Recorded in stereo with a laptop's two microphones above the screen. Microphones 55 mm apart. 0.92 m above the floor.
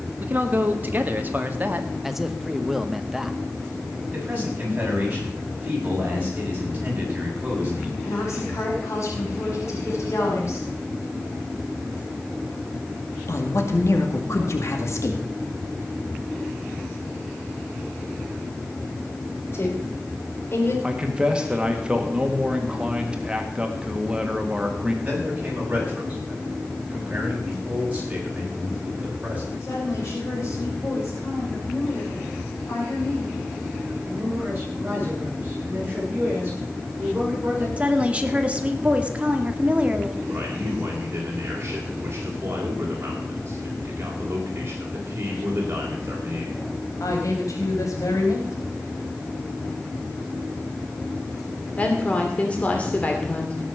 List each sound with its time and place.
0.2 s a man speaking: 35° right (ahead or behind), 1.8 m
2.0 s a man speaking: 5° right (ahead or behind), 1.2 m
4.1 s a man speaking: 25° right (ahead or behind), 7.5 m
8.0 s a woman speaking: 60° left (ahead or behind), 5.5 m
13.3 s a man speaking: 55° left (ahead or behind), 1.9 m
19.5 s a woman speaking: 45° left (ahead or behind), 3.5 m
20.8 s a man speaking: 15° right (ahead or behind), 1.5 m
25.0 s a man speaking: 25° right (ahead or behind), 7.5 m
29.6 s a woman speaking: 50° left (ahead or behind), 4.5 m
34.0 s a man speaking: 30° right (ahead or behind), 9 m
37.8 s a woman speaking: 25° right (ahead or behind), 1.7 m
40.3 s a man speaking: 40° right (ahead or behind), 4 m
47.0 s a woman speaking: 75° left (ahead or behind), 4 m
51.8 s a woman speaking: 25° left (ahead or behind), 2.5 m